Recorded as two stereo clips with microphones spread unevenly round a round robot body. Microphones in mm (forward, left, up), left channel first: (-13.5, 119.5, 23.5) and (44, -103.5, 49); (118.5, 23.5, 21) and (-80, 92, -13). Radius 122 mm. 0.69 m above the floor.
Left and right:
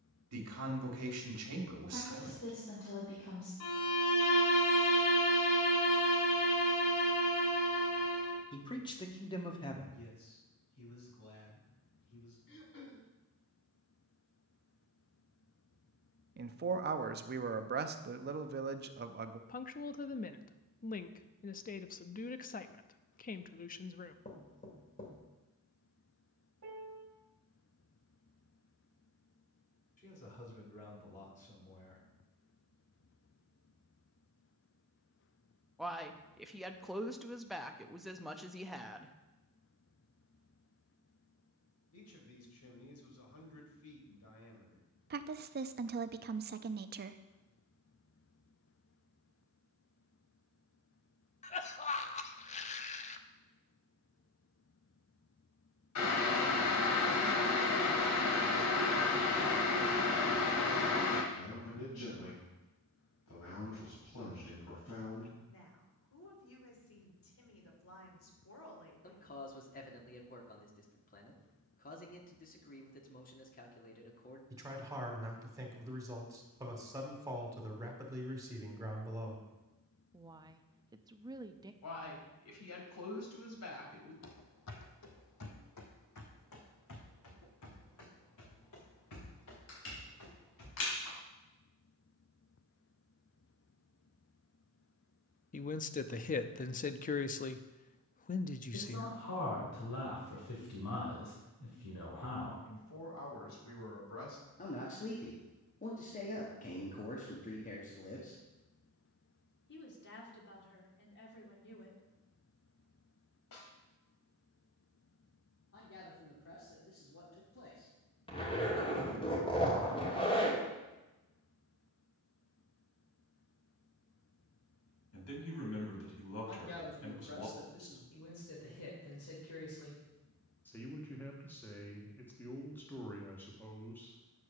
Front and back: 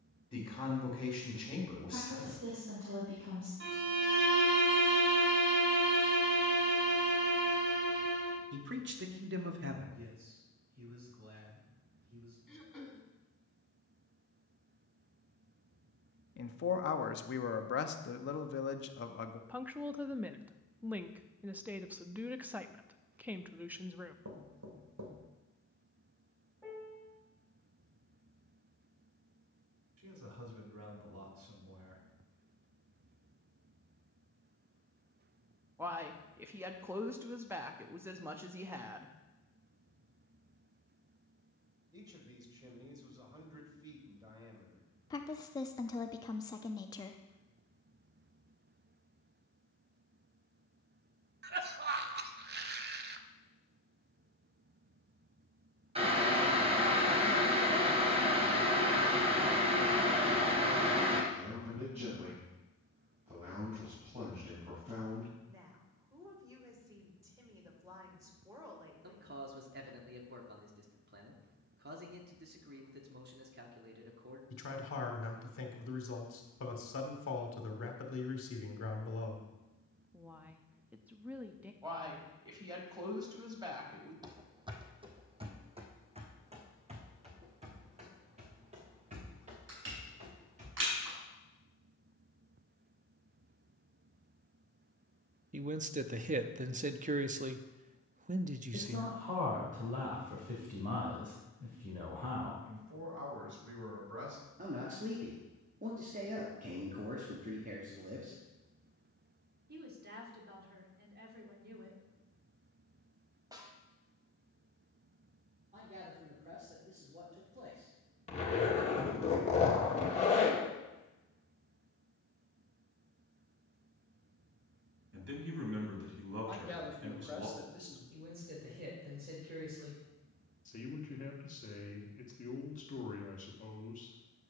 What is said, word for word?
The convocation chamber will Practice start. this until it becomes. He preached the kingdom of heaven. Yes, he was glad. He was. In four hours, we were abreast the little village of Ugly. Punctual to the minute, Link, in a state of subdued excitement, came to Lucian's room. She has a husband around the lot somewhere. Why, if he had clothes to his back, it was as much as he had. Each of these chimneys was a hundred feet in diameter. Practice this until it becomes second nature. I opened it gently. The lounge was plunged in profound. Now, who of you has seen Timmy the Flying Squirrel lately? The cause was evidently at work on this distant planet, causing it to disagree with its motion as calculated accord. He tried hard not to think of the results of a sudden fall to the rapidly receding ground below. Why, it's really da- Why, if he had clothes to his back, it was... He winced at the hit, then said curiously, "When did you it's see her?" It's not hard to laugh for fifty miles, if you know how. In four hours, we were abreast. I'm not sleepy. Want to stay up, cane cords for three pairs of lips. He was daft about her, and everyone knew it. I gather from the press that this is what took place. And then he remembered that he loved I her, gather from and the it was press that this is... He winced at the hit, then said curiously, "Say what you have to say. It's the old story, I suppose."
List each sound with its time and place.
0.3 s a man speaking: 90° right, 1.7 m
1.9 s a woman speaking: 140° left, 2.5 m
3.6 s a violin: 130° left, 1.8 m
8.5 s a man speaking: 170° left, 1.2 m
9.9 s a man speaking: 120° left, 5 m
12.5 s throat clearing: 70° left, 2.5 m
16.4 s a man speaking: 45° right, 0.7 m
19.5 s a woman speaking: 95° left, 0.6 m
24.2 s knocking: 165° left, 1.7 m
26.6 s a piano: 105° right, 1.7 m
30.0 s a man speaking: 160° left, 2 m
35.8 s a man speaking: straight behind, 0.7 m
41.9 s a man speaking: 90° left, 2.5 m
45.1 s a woman speaking: 95° right, 0.5 m
51.4 s a cough: 155° left, 0.9 m
56.0 s boiling: 95° left, 2.0 m
61.3 s a man speaking: 105° left, 4 m
65.5 s a woman speaking: 90° left, 2.5 m
69.0 s a man speaking: 145° left, 1.7 m
74.5 s a man speaking: straight ahead, 2 m
80.1 s a woman speaking: 145° right, 0.6 m
81.8 s a man speaking: 90° left, 3 m
84.2 s running footsteps: 85° left, 1.3 m; by 90.7 s 105° left, 4.5 m
89.7 s crushing: 135° left, 4.5 m
95.5 s a man speaking: 135° left, 0.6 m
98.7 s a man speaking: 110° left, 2.5 m
102.6 s a man speaking: 135° left, 3 m
104.6 s a man speaking: 140° left, 1.5 m
109.7 s a woman speaking: 135° left, 2.5 m
113.5 s a snare drum: 90° left, 2 m
115.7 s a man speaking: 110° left, 2 m
118.3 s a zipper: 40° left, 2.5 m
125.1 s a man speaking: 130° left, 4 m
126.5 s a man speaking: 80° left, 3 m
128.1 s a man speaking: 120° left, 2.5 m
130.7 s a man speaking: 30° left, 1.3 m